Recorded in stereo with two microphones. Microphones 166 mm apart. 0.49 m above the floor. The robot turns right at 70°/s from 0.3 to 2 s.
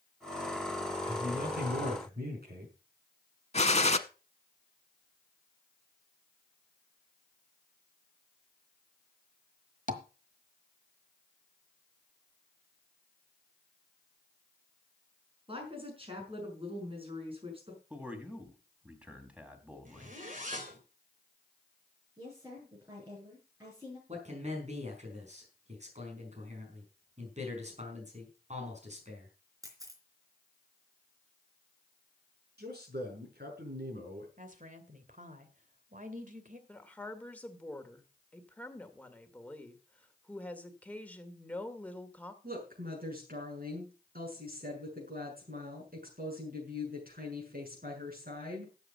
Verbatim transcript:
If you nothing more to communicate, life is a chaplet of little miseries which the... Who are you? Returned Tad boldly. Yes, sir, replied Edward. I see no... What can men be after this? He exclaimed incoherently, in bitter despondency, almost despair. Just then, Captain Nemo... As for Anthony Pye, why need you care? It harbors a boarder, a permanent one, I believe, who has occasioned no little comp... Look, mother's darling, Elsie said with a glad smile, exposing to view the tiny face by her side.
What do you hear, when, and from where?
1.1 s a man speaking: 145° right, 6 m; by 2.7 s 80° right, 6 m
3.5 s a gunshot: 45° left (ahead or behind), 0.8 m
9.9 s tapping: 55° right (ahead or behind), 1.3 m
15.5 s a woman speaking: 35° right (ahead or behind), 5.5 m
17.9 s a man speaking: 5° right (ahead or behind), 2.5 m
19.9 s a zipper: 50° right (ahead or behind), 2.5 m
22.2 s a woman speaking: 20° right (ahead or behind), 7.5 m
24.1 s a man speaking: 45° right (ahead or behind), 5 m
29.6 s a camera shutter: 20° right (ahead or behind), 3.5 m
32.6 s a man speaking: 80° right, 5.5 m
34.4 s a woman speaking: 50° right (ahead or behind), 2 m
36.7 s a woman speaking: 10° left (ahead or behind), 1.8 m
42.4 s a woman speaking: 65° right (ahead or behind), 7 m